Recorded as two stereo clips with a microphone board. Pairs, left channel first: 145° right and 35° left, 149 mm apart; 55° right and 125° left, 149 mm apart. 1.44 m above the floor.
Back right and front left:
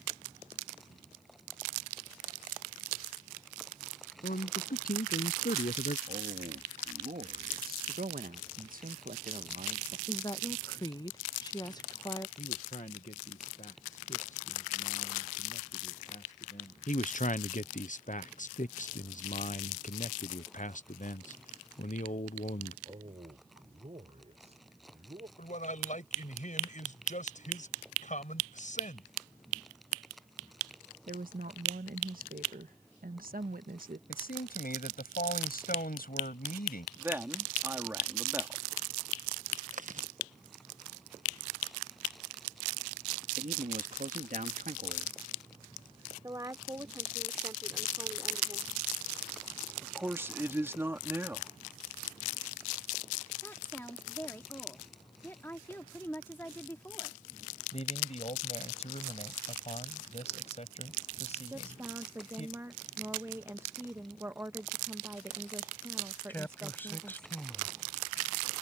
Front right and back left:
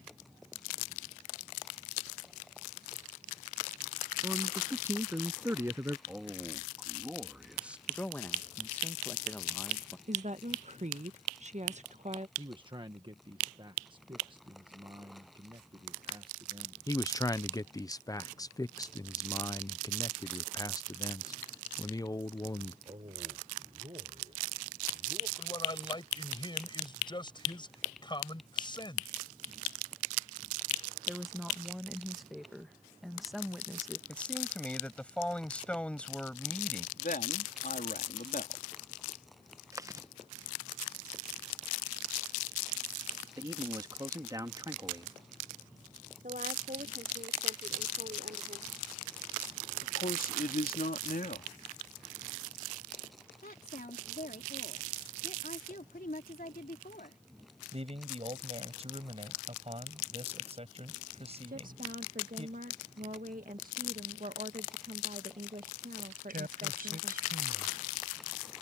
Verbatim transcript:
Um, the fifteen gains thirty to the... Oh, glorious. The girl went out and soon collected a large book. Is that your creed? She asked quietly. He was trying to get these facts fixed in his mind and connected your past events. He was trying to get these facts fixed in his mind and connected your past events. When the old woman... Oh, glorious. Look, what I like in him is just his common sense. There was not one in his favor, and some witnesses. It seemed to me that the falling stones were meeting. Then I rang the bell. The evening was closing down tranquilly. The lad's whole attention was centered on the pony under him. Of course, it is not now. That sounds very cool. Yet I feel pretty much as I did before. Leaving the old mare to ruminate upon this acceptance proceeding. Ships bound for Denmark, he Norway, and Sweden were ordered to come by the English Channel for inspection.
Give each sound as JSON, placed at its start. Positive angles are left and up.
{"t": 4.2, "sound": "a man speaking", "azimuth_deg": -160}
{"t": 6.1, "sound": "a man speaking", "azimuth_deg": 45}
{"t": 7.9, "sound": "a man speaking", "azimuth_deg": 25}
{"t": 10.1, "sound": "a woman speaking", "azimuth_deg": 155}
{"t": 12.4, "sound": "a man speaking", "azimuth_deg": 180}
{"t": 16.9, "sound": "a man speaking", "azimuth_deg": -120}
{"t": 22.9, "sound": "a man speaking", "azimuth_deg": 80}
{"t": 25.4, "sound": "a man speaking", "azimuth_deg": -115}
{"t": 31.1, "sound": "a woman speaking", "azimuth_deg": 35}
{"t": 34.1, "sound": "a man speaking", "azimuth_deg": -140}
{"t": 37.0, "sound": "a man speaking", "azimuth_deg": -40}
{"t": 39.7, "sound": "chewing", "azimuth_deg": 60}
{"t": 43.4, "sound": "a man speaking", "azimuth_deg": 60}
{"t": 46.2, "sound": "a woman speaking", "azimuth_deg": 100}
{"t": 49.8, "sound": "a man speaking", "azimuth_deg": -40}
{"t": 53.4, "sound": "a woman speaking", "azimuth_deg": -70}
{"t": 57.7, "sound": "a man speaking", "azimuth_deg": 170}
{"t": 61.5, "sound": "a woman speaking", "azimuth_deg": 105}
{"t": 66.3, "sound": "a man speaking", "azimuth_deg": 135}